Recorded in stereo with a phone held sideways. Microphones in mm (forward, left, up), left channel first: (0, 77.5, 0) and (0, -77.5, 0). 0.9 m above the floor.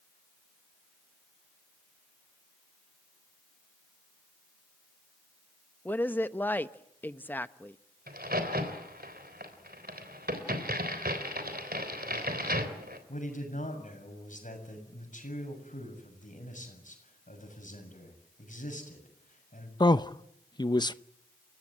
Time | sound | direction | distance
5.8 | a woman speaking | 10° left (ahead or behind) | 0.9 m
8.1 | a crack | 85° right | 3.5 m
13.1 | a man speaking | 55° left (ahead or behind) | 7 m
19.8 | a man speaking | 30° left (ahead or behind) | 0.7 m